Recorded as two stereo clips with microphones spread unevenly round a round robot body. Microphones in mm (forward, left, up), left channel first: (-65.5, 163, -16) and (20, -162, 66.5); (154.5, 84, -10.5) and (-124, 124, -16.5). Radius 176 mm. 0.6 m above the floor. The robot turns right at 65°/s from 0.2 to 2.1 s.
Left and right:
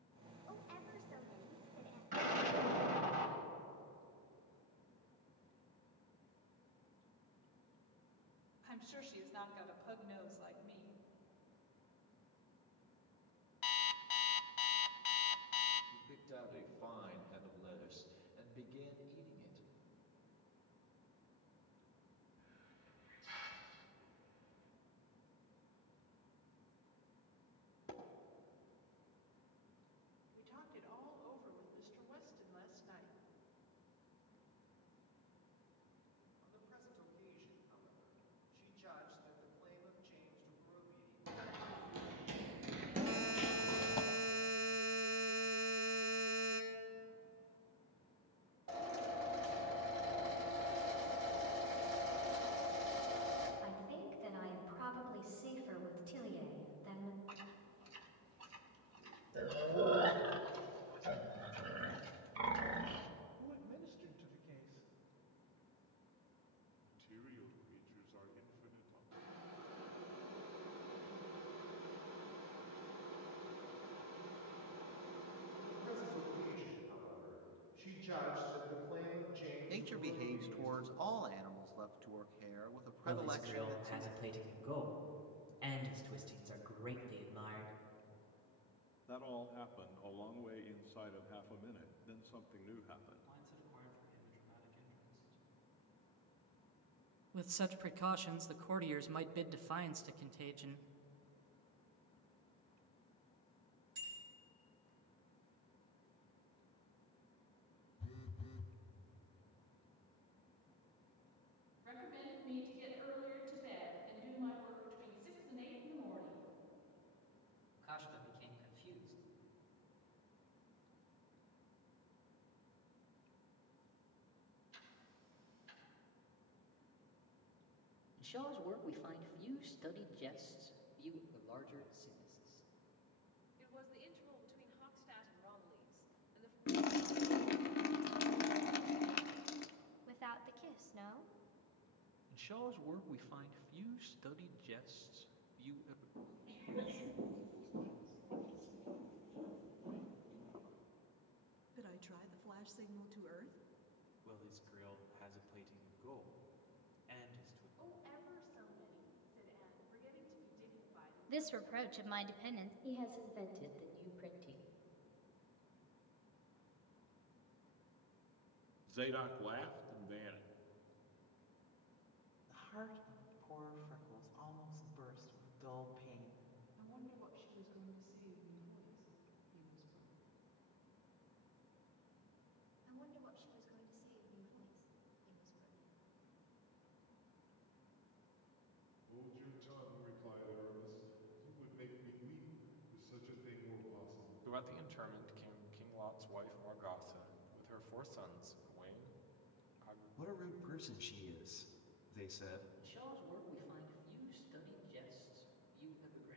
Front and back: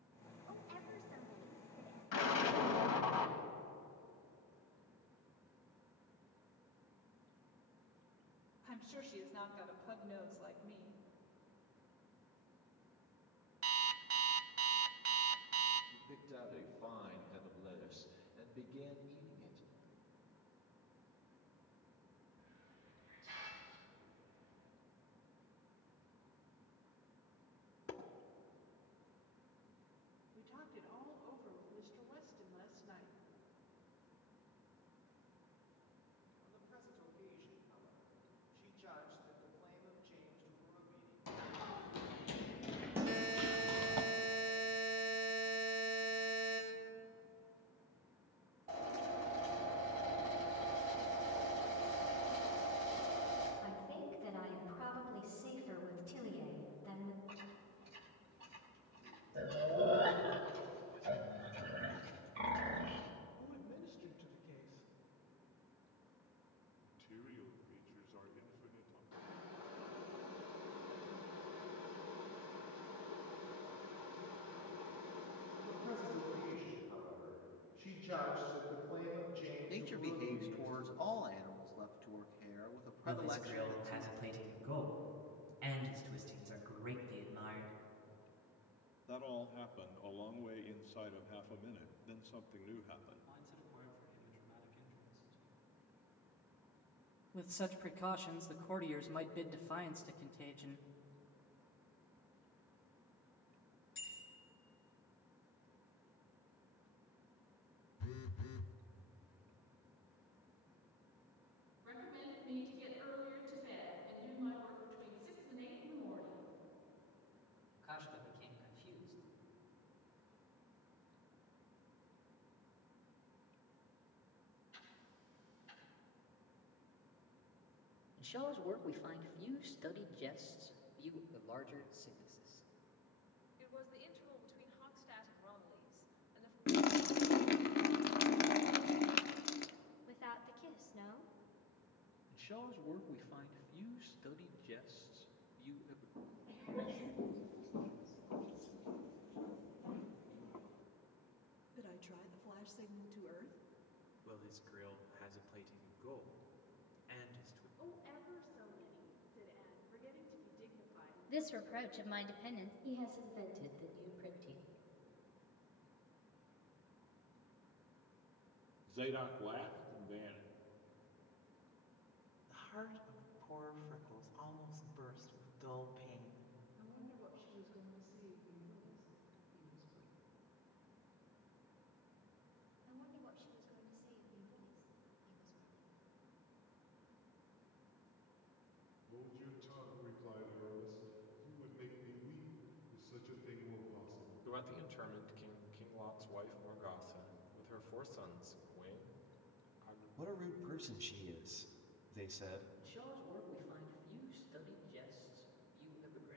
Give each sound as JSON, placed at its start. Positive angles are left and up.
{"t": 0.5, "sound": "a woman speaking", "azimuth_deg": 180, "distance_m": 2.5}
{"t": 2.1, "sound": "an explosion", "azimuth_deg": -5, "distance_m": 1.9}
{"t": 8.6, "sound": "a woman speaking", "azimuth_deg": -95, "distance_m": 2.5}
{"t": 13.6, "sound": "an alarm clock", "azimuth_deg": 135, "distance_m": 0.7}
{"t": 15.9, "sound": "a man speaking", "azimuth_deg": -100, "distance_m": 3.0}
{"t": 22.4, "sound": "a hiss", "azimuth_deg": -125, "distance_m": 2.0}
{"t": 27.9, "sound": "a splash", "azimuth_deg": 25, "distance_m": 2.0}
{"t": 30.3, "sound": "a woman speaking", "azimuth_deg": -90, "distance_m": 3.5}
{"t": 36.4, "sound": "a man speaking", "azimuth_deg": -105, "distance_m": 4.0}
{"t": 41.3, "sound": "running footsteps", "azimuth_deg": -25, "distance_m": 2.0}
{"t": 43.1, "sound": "a buzzer", "azimuth_deg": -120, "distance_m": 2.0}
{"t": 48.7, "sound": "a drill", "azimuth_deg": -120, "distance_m": 4.0}
{"t": 53.6, "sound": "a woman speaking", "azimuth_deg": -90, "distance_m": 4.0}
{"t": 57.3, "sound": "chewing", "azimuth_deg": -125, "distance_m": 1.3}
{"t": 63.4, "sound": "a woman speaking", "azimuth_deg": -50, "distance_m": 1.2}
{"t": 66.8, "sound": "a man speaking", "azimuth_deg": -40, "distance_m": 2.0}
{"t": 69.1, "sound": "boiling", "azimuth_deg": -30, "distance_m": 4.5}
{"t": 75.5, "sound": "a man speaking", "azimuth_deg": -80, "distance_m": 4.5}
{"t": 79.7, "sound": "a man speaking", "azimuth_deg": -45, "distance_m": 0.7}
{"t": 83.0, "sound": "a man speaking", "azimuth_deg": -160, "distance_m": 2.0}
{"t": 89.1, "sound": "a man speaking", "azimuth_deg": 45, "distance_m": 0.8}
{"t": 93.2, "sound": "a man speaking", "azimuth_deg": -40, "distance_m": 6.0}
{"t": 97.3, "sound": "a man speaking", "azimuth_deg": -90, "distance_m": 0.6}
{"t": 104.0, "sound": "a bicycle bell", "azimuth_deg": -70, "distance_m": 6.0}
{"t": 108.0, "sound": "a phone buzzing", "azimuth_deg": 25, "distance_m": 0.5}
{"t": 111.8, "sound": "a woman speaking", "azimuth_deg": -145, "distance_m": 6.0}
{"t": 117.7, "sound": "a man speaking", "azimuth_deg": -95, "distance_m": 4.5}
{"t": 124.7, "sound": "ticking", "azimuth_deg": -90, "distance_m": 4.0}
{"t": 128.2, "sound": "a man speaking", "azimuth_deg": 30, "distance_m": 1.4}
{"t": 131.3, "sound": "a man speaking", "azimuth_deg": 35, "distance_m": 1.9}
{"t": 133.6, "sound": "a woman speaking", "azimuth_deg": -5, "distance_m": 1.7}
{"t": 136.7, "sound": "a splash", "azimuth_deg": 50, "distance_m": 0.6}
{"t": 140.1, "sound": "a woman speaking", "azimuth_deg": -50, "distance_m": 0.8}
{"t": 142.3, "sound": "a man speaking", "azimuth_deg": -50, "distance_m": 0.6}
{"t": 146.2, "sound": "footsteps", "azimuth_deg": -125, "distance_m": 0.9}
{"t": 151.8, "sound": "a woman speaking", "azimuth_deg": -35, "distance_m": 0.9}
{"t": 154.2, "sound": "a man speaking", "azimuth_deg": 5, "distance_m": 1.7}
{"t": 157.8, "sound": "a woman speaking", "azimuth_deg": -75, "distance_m": 5.5}
{"t": 161.3, "sound": "a woman speaking", "azimuth_deg": -50, "distance_m": 0.6}
{"t": 162.8, "sound": "a woman speaking", "azimuth_deg": -170, "distance_m": 1.4}
{"t": 168.9, "sound": "a man speaking", "azimuth_deg": -125, "distance_m": 0.9}
{"t": 172.5, "sound": "a woman speaking", "azimuth_deg": 15, "distance_m": 1.9}
{"t": 176.8, "sound": "a woman speaking", "azimuth_deg": -120, "distance_m": 1.8}
{"t": 182.9, "sound": "a woman speaking", "azimuth_deg": -125, "distance_m": 3.0}
{"t": 189.1, "sound": "a man speaking", "azimuth_deg": -75, "distance_m": 3.5}
{"t": 194.4, "sound": "a man speaking", "azimuth_deg": -45, "distance_m": 1.2}
{"t": 200.2, "sound": "a man speaking", "azimuth_deg": 95, "distance_m": 1.0}
{"t": 202.8, "sound": "a man speaking", "azimuth_deg": -85, "distance_m": 5.5}